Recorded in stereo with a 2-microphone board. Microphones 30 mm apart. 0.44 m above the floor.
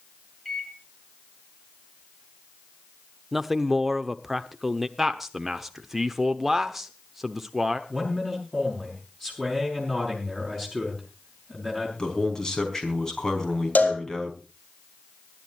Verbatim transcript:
Nothing more of a practical nick. That's the master thief, old lass, said the squire. One minute only, swaying and nodding there I stood, and then I... The whole deception was cleverly carried out.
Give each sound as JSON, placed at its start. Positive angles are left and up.
{"t": 0.5, "sound": "a microwave", "side_deg": 20, "distance_m": 7.0}
{"t": 3.3, "sound": "a man speaking", "side_deg": -5, "distance_m": 0.8}
{"t": 5.0, "sound": "a man speaking", "side_deg": -10, "distance_m": 0.8}
{"t": 7.9, "sound": "a man speaking", "side_deg": 15, "distance_m": 5.5}
{"t": 12.0, "sound": "a man speaking", "side_deg": 20, "distance_m": 4.0}
{"t": 13.8, "sound": "a cowbell", "side_deg": 75, "distance_m": 2.0}